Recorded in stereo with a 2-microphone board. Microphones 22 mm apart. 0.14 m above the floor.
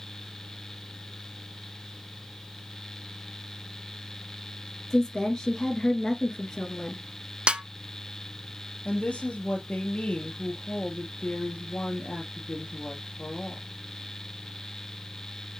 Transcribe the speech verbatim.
Since then, she had heard nothing from Chauvelin. And this is what they mean who hold that there is one active intellect for all.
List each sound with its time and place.
4.9 s a woman speaking: 35° left (ahead or behind), 2 m
7.5 s a snare drum: 45° right (ahead or behind), 0.6 m
8.8 s a woman speaking: 65° left (ahead or behind), 3 m